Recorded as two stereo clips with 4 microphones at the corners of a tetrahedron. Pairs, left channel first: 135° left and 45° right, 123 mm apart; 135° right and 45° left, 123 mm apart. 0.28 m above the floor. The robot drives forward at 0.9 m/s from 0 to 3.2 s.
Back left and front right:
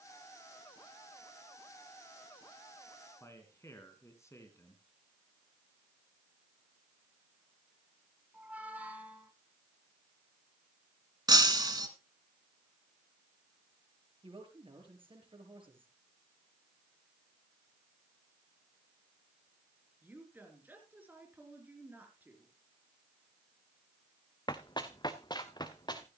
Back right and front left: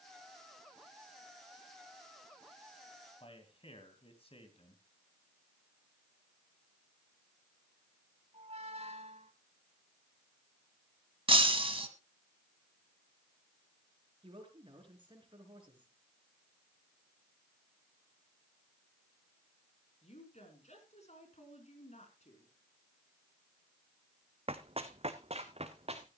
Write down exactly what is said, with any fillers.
My hair is shaking. He wrote a note and sent for the horses. You've done just as I told you not to.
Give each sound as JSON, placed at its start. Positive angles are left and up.
{"t": 3.2, "sound": "a man speaking", "azimuth_deg": -160, "distance_m": 2.5}
{"t": 8.3, "sound": "a squeak", "azimuth_deg": 30, "distance_m": 1.2}
{"t": 11.3, "sound": "breaking glass", "azimuth_deg": 10, "distance_m": 1.5}
{"t": 14.2, "sound": "a man speaking", "azimuth_deg": 0, "distance_m": 4.5}
{"t": 20.0, "sound": "a woman speaking", "azimuth_deg": -120, "distance_m": 4.0}
{"t": 24.5, "sound": "running footsteps", "azimuth_deg": 80, "distance_m": 1.0}